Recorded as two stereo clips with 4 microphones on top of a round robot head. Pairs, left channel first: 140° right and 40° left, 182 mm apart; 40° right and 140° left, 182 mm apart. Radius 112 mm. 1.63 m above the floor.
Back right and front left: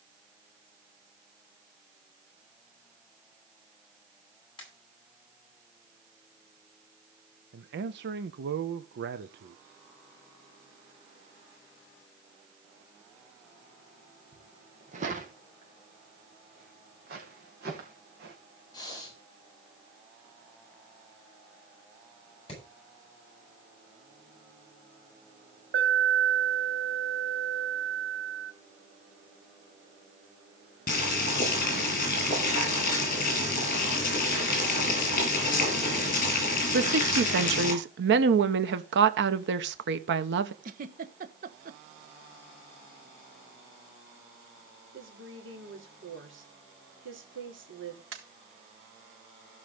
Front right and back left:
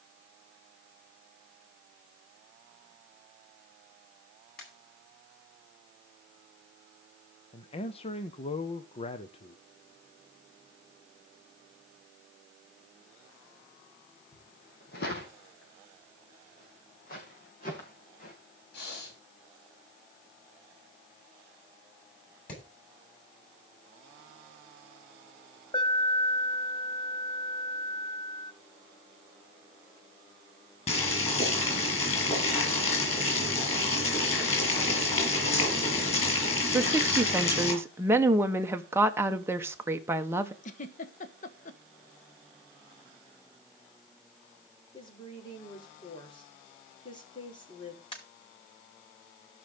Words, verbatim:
An answering glow of gratitude. For sixty centuries, men and women have got out of their scrape by loving. His greeting was forced. His face lived.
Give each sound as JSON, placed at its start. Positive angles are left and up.
{"t": 4.6, "sound": "a pop", "azimuth_deg": -75, "distance_m": 9.0}
{"t": 7.5, "sound": "a man speaking", "azimuth_deg": 20, "distance_m": 0.8}
{"t": 14.3, "sound": "footsteps", "azimuth_deg": -15, "distance_m": 3.0}
{"t": 18.7, "sound": "breathing", "azimuth_deg": -70, "distance_m": 4.5}
{"t": 22.5, "sound": "hammering", "azimuth_deg": -80, "distance_m": 9.0}
{"t": 25.7, "sound": "an alarm", "azimuth_deg": 30, "distance_m": 5.5}
{"t": 30.9, "sound": "boiling", "azimuth_deg": -100, "distance_m": 6.0}
{"t": 36.7, "sound": "a woman speaking", "azimuth_deg": 60, "distance_m": 1.3}
{"t": 40.6, "sound": "a giggle", "azimuth_deg": 0, "distance_m": 0.8}
{"t": 44.9, "sound": "a woman speaking", "azimuth_deg": 25, "distance_m": 4.0}
{"t": 48.1, "sound": "a pop", "azimuth_deg": 25, "distance_m": 5.0}